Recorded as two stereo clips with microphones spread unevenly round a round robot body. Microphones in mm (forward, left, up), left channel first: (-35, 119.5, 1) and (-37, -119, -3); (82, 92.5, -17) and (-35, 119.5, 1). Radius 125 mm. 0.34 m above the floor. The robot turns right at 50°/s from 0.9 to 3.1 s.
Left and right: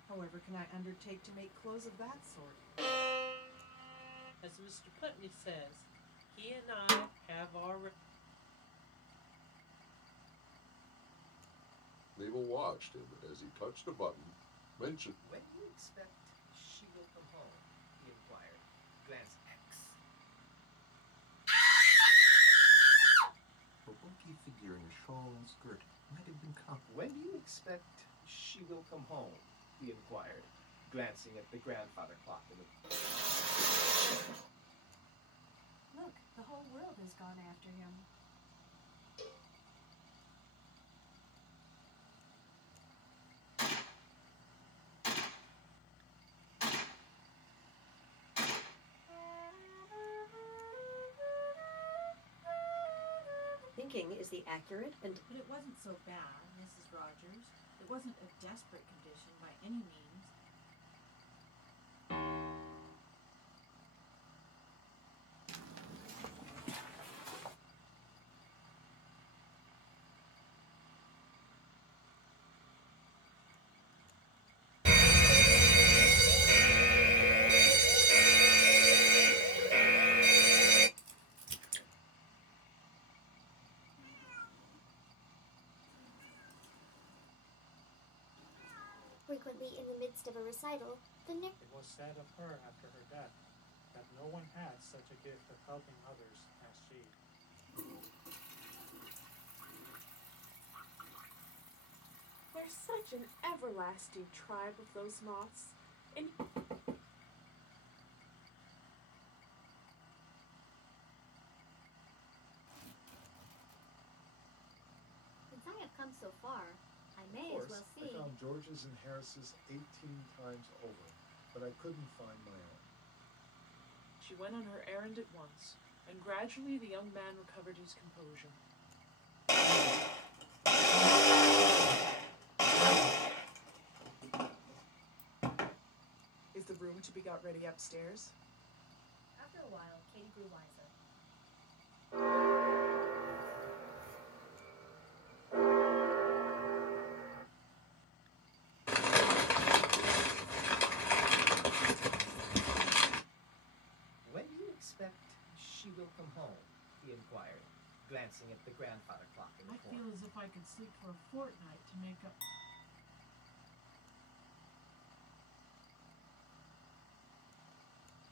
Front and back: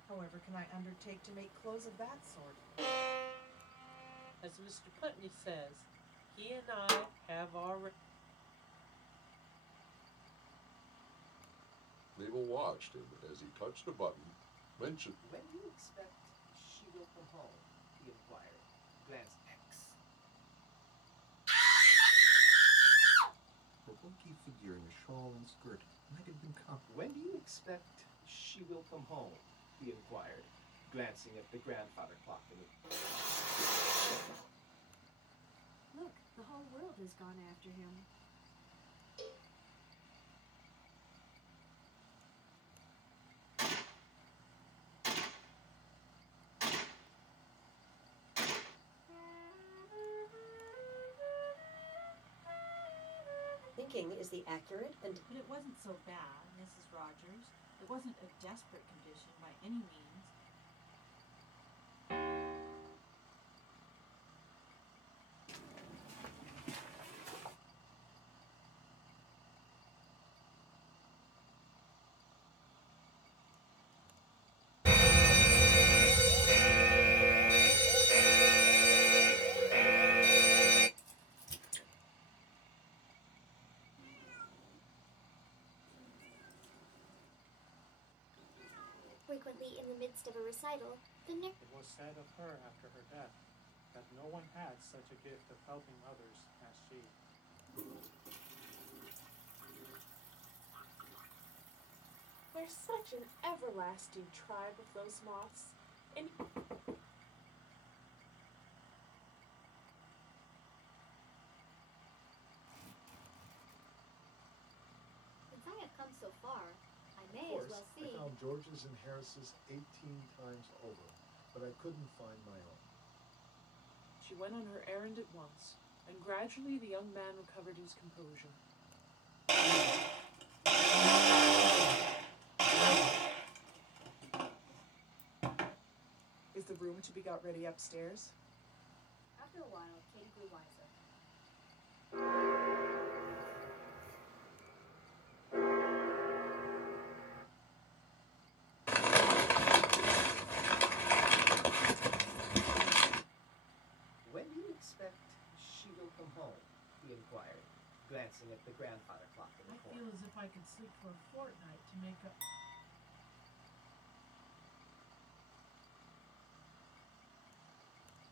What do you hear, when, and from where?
0.1 s a woman speaking: 40° left, 1.8 m; by 2.6 s 125° left, 1.8 m
2.8 s a violin: straight behind, 1.4 m; by 4.3 s 160° right, 1.4 m
4.4 s a woman speaking: 125° left, 1.0 m
6.9 s a snare drum: 80° right, 1.2 m
12.2 s a man speaking: 150° left, 1.0 m
15.2 s a man speaking: 95° right, 1.6 m
19.4 s whispering: 170° right, 2 m
21.5 s a scream: 145° left, 2 m
23.9 s a man speaking: 170° left, 1.9 m
26.9 s a man speaking: 160° right, 1.4 m
32.8 s a whoosh: 110° right, 0.8 m
35.9 s a woman speaking: 175° left, 2.5 m
39.2 s a cowbell: 125° left, 2 m
43.6 s a gunshot: 150° left, 1.7 m
49.1 s a flute: 160° right, 1.1 m
53.8 s a man speaking: 165° left, 1.2 m
55.3 s a woman speaking: 140° left, 1.7 m
62.1 s a piano: 155° left, 1.3 m
65.5 s footsteps: 80° right, 0.7 m; by 67.5 s 175° left, 1.9 m
74.8 s a fire alarm: 130° right, 2.0 m
81.0 s a crack: 100° right, 1.6 m
84.0 s a cat meowing: 170° left, 1.9 m
89.3 s a woman speaking: 155° left, 0.9 m
91.6 s a man speaking: 150° left, 1.7 m
97.7 s a toilet flushing: 170° left, 2.5 m
102.5 s a woman speaking: 160° left, 1.2 m
106.4 s knocking: 110° right, 0.6 m
112.7 s tearing paper: 175° right, 2 m
115.5 s a woman speaking: 155° left, 0.9 m
117.3 s a man speaking: 155° right, 1.7 m
124.2 s a woman speaking: 10° right, 0.9 m
129.5 s a blender: 165° left, 0.9 m
135.2 s a ringtone: 160° left, 1.8 m
136.5 s a woman speaking: 5° left, 0.9 m
139.3 s a woman speaking: 65° right, 1.1 m
142.1 s a bell: 150° right, 1.4 m
148.9 s crumpling: 20° left, 0.7 m
154.2 s a man speaking: 65° right, 1.0 m
159.7 s a woman speaking: straight behind, 2.5 m
162.4 s a clink: 145° left, 1.0 m